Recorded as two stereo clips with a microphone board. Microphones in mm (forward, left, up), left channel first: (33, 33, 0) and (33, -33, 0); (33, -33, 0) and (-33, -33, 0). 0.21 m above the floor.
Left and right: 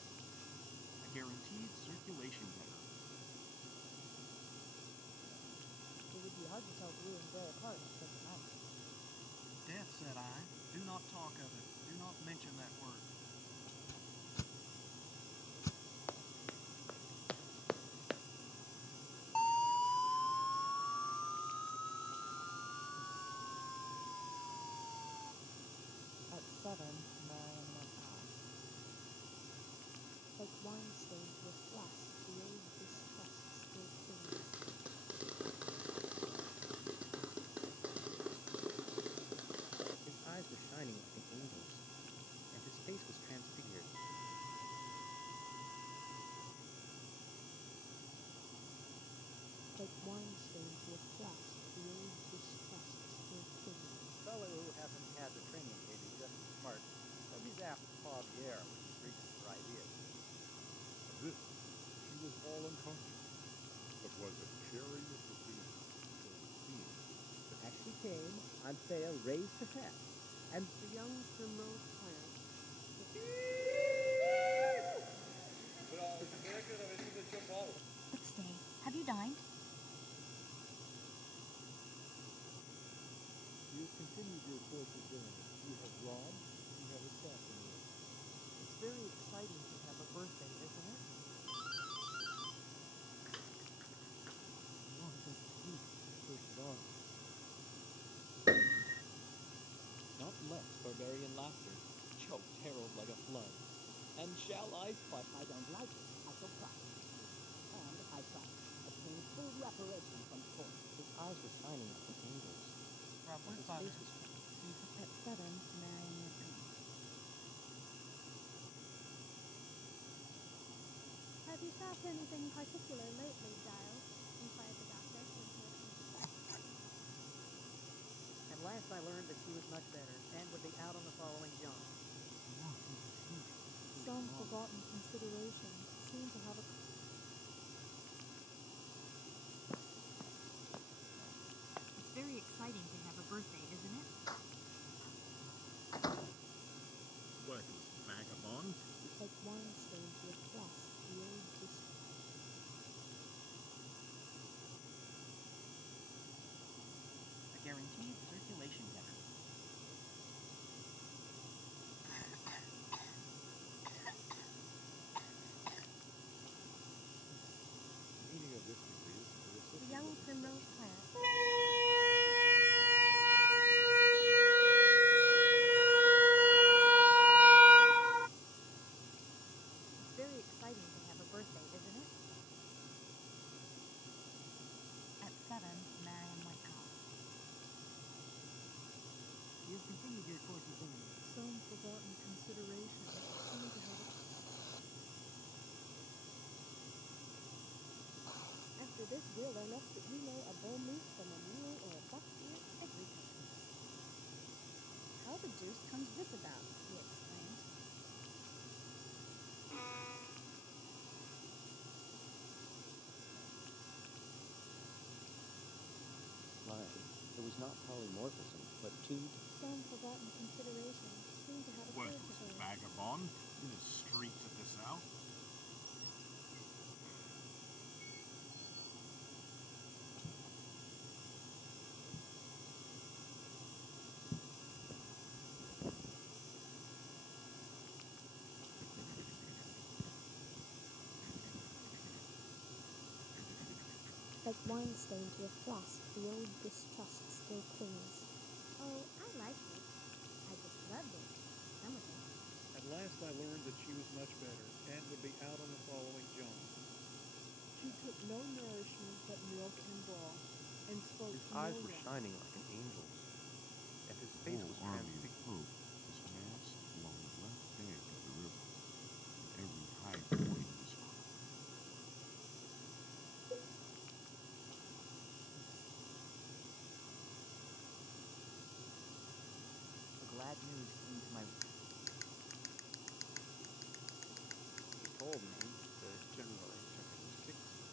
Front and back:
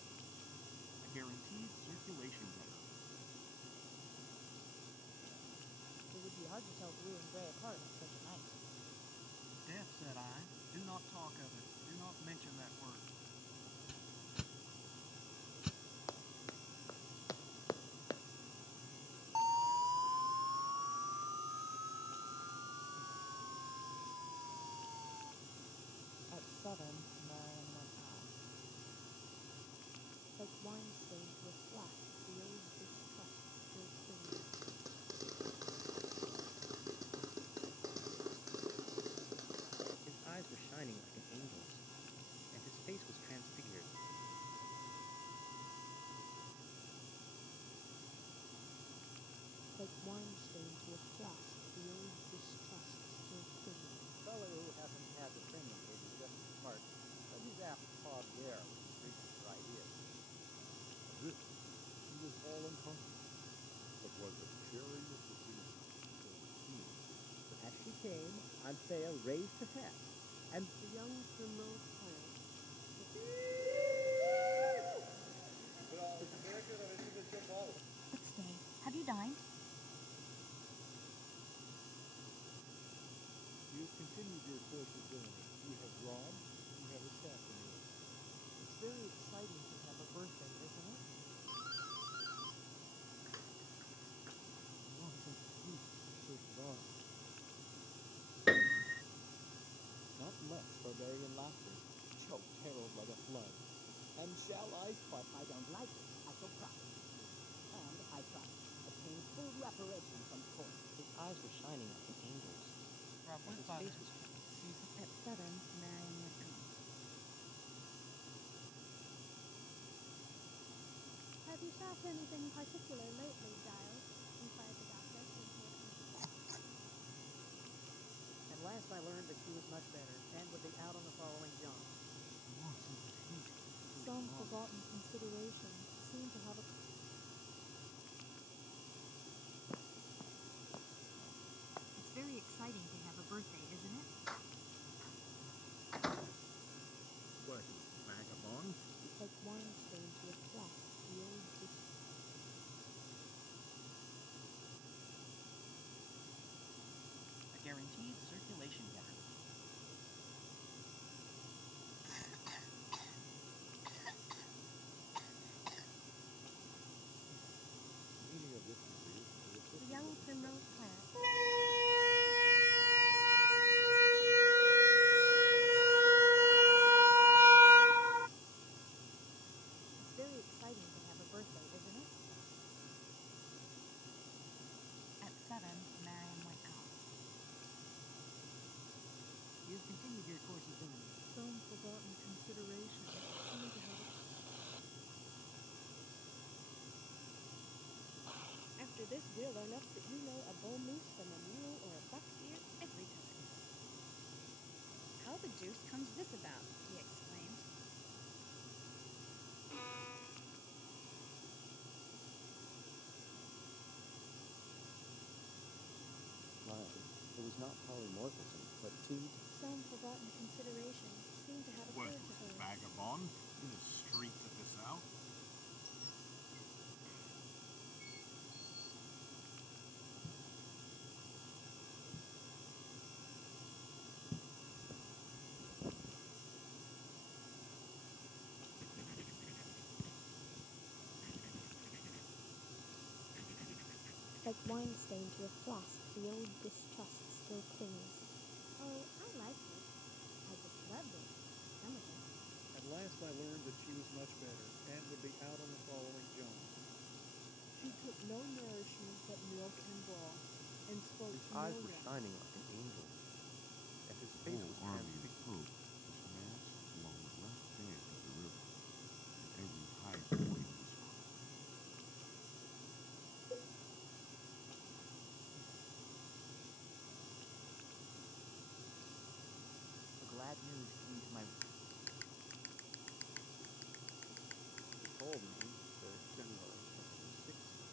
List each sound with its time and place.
1.0 s a woman speaking: 165° left
6.1 s a woman speaking: 105° left
9.7 s a man speaking: 170° left
13.9 s a whoosh: 105° left
16.1 s running footsteps: 35° left; by 18.2 s 10° right
19.4 s a siren: 160° left; by 25.3 s 170° left
26.3 s a woman speaking: 50° right
30.4 s a woman speaking: 125° left
34.2 s a pop: 160° right
40.1 s a man speaking: 60° left
43.9 s a flute: 175° right
49.8 s a woman speaking: 85° right
54.1 s a man speaking: straight behind
61.1 s a man speaking: 175° left
67.6 s a man speaking: 45° left
70.8 s a woman speaking: 170° right
73.2 s a shout: straight behind
78.1 s a woman speaking: 150° left
83.7 s a man speaking: 75° left
88.6 s a woman speaking: 170° left
91.5 s a doorbell: 170° right
94.9 s a man speaking: 150° left
98.5 s a piano: 95° right
100.2 s a man speaking: 160° left
105.3 s a man speaking: 90° right
111.0 s a man speaking: 110° right
113.2 s a woman speaking: 75° right
115.0 s a woman speaking: 105° left
121.5 s a woman speaking: 145° left
126.1 s scissors: 140° left
128.5 s a man speaking: 150° left
132.5 s a man speaking: 70° right
133.9 s a woman speaking: 135° left
139.7 s footsteps: 40° left; by 141.9 s 25° right
142.0 s a woman speaking: 145° right
144.3 s a door slam: 85° left
147.4 s a man speaking: 10° left
149.2 s a woman speaking: 115° right
157.5 s a woman speaking: 110° right
162.0 s a cough: 100° left
168.2 s a man speaking: 165° right
169.8 s a woman speaking: 30° left
171.2 s a siren: 140° right; by 178.3 s 155° right
180.0 s a woman speaking: 165° left
185.2 s a woman speaking: 90° left
189.7 s a man speaking: 110° left
191.2 s a woman speaking: 125° right
193.1 s tearing paper: 120° left
198.8 s a woman speaking: 90° right
205.2 s a woman speaking: 95° right
209.7 s a violin: 45° left
216.7 s a man speaking: 160° right
219.5 s a woman speaking: 90° left
221.9 s a man speaking: 35° left
224.1 s a squeak: 125° left
230.2 s a thud: 100° left
234.7 s breathing: 175° right
238.8 s writing: 70° right
244.4 s a woman speaking: 60° right
248.8 s a woman speaking: 175° right
252.7 s a man speaking: 155° right
257.8 s a woman speaking: 45° right
261.3 s a man speaking: 150° left
264.3 s a man speaking: 10° left
270.1 s a door slam: 20° left
273.5 s a cowbell: 60° right
280.2 s a man speaking: 130° right
281.6 s cutlery clinking: 60° left
285.0 s a man speaking: 160° left